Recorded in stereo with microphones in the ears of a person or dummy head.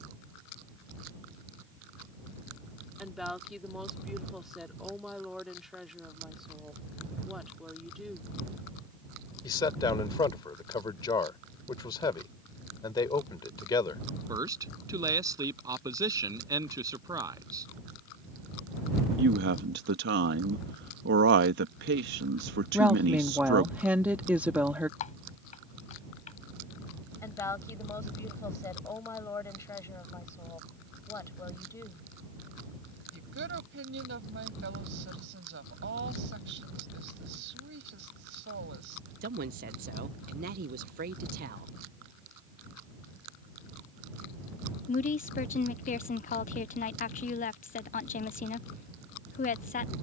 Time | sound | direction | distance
3.0 | a woman speaking | centre (ahead or behind) | ?
9.4 | a man speaking | 25° left (ahead or behind) | ?
14.3 | a man speaking | 20° right (ahead or behind) | ?
19.2 | a woman speaking | 60° right (ahead or behind) | ?
22.7 | a woman speaking | 10° right (ahead or behind) | ?
25.0 | typing on a keyboard | 45° left (ahead or behind) | ?
27.2 | a woman speaking | 20° left (ahead or behind) | ?
33.1 | a woman speaking | 65° right (ahead or behind) | ?
39.2 | a woman speaking | 50° right (ahead or behind) | ?
44.9 | a woman speaking | 35° left (ahead or behind) | ?